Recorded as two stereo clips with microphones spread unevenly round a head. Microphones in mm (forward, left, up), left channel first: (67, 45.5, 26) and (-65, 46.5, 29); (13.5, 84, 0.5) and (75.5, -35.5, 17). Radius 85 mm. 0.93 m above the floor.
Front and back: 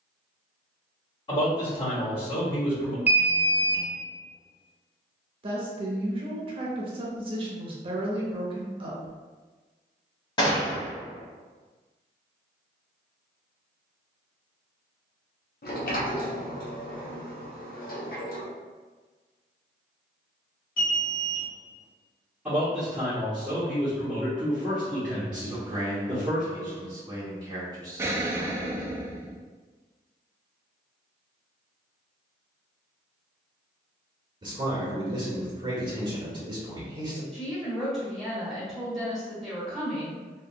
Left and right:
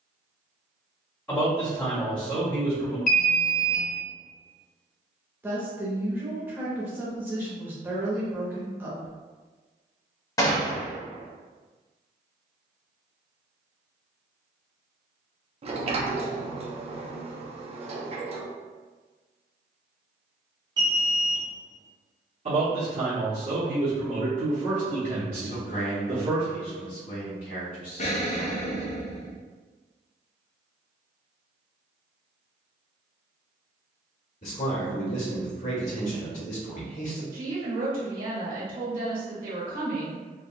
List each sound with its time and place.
1.3 s a man speaking: 45° left, 1.9 m
3.1 s an alarm: 105° left, 0.7 m
5.4 s a woman speaking: 145° right, 0.8 m
10.4 s a gunshot: 55° left, 1.5 m
15.6 s a sliding door: 20° right, 0.7 m
20.8 s an alarm: 5° right, 1.3 m
22.4 s a man speaking: 95° right, 1.1 m
25.4 s a man speaking: 125° left, 1.4 m
28.0 s an explosion: 110° left, 0.6 m
34.4 s a man speaking: 135° left, 1.7 m
37.3 s a woman speaking: 90° right, 1.6 m